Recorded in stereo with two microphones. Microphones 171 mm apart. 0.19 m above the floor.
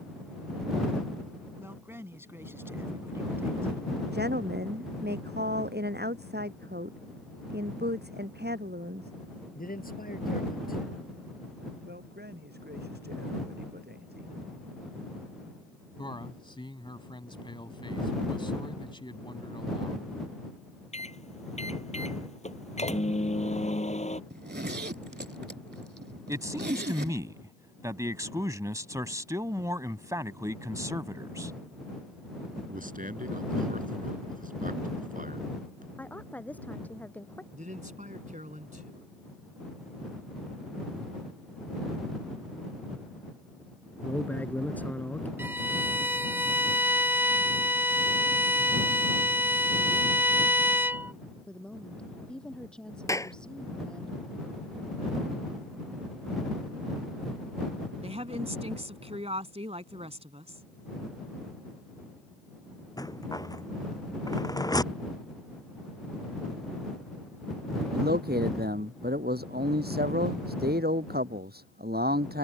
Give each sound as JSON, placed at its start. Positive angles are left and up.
{"t": 1.6, "sound": "a man speaking", "side_deg": -15}
{"t": 4.0, "sound": "a woman speaking", "side_deg": -75}
{"t": 9.6, "sound": "a man speaking", "side_deg": 55}
{"t": 11.8, "sound": "a man speaking", "side_deg": -70}
{"t": 16.0, "sound": "a man speaking", "side_deg": 30}
{"t": 20.9, "sound": "a microwave", "side_deg": 40}
{"t": 24.3, "sound": "a zipper", "side_deg": -75}
{"t": 26.3, "sound": "a man speaking", "side_deg": -20}
{"t": 32.7, "sound": "a man speaking", "side_deg": -55}
{"t": 36.0, "sound": "a woman speaking", "side_deg": 10}
{"t": 37.5, "sound": "a man speaking", "side_deg": -50}
{"t": 44.0, "sound": "a man speaking", "side_deg": 10}
{"t": 45.4, "sound": "a violin", "side_deg": -10}
{"t": 51.5, "sound": "a woman speaking", "side_deg": 5}
{"t": 53.1, "sound": "a clap", "side_deg": 20}
{"t": 58.0, "sound": "a woman speaking", "side_deg": -35}
{"t": 63.0, "sound": "a rattle", "side_deg": 20}
{"t": 67.9, "sound": "a man speaking", "side_deg": -65}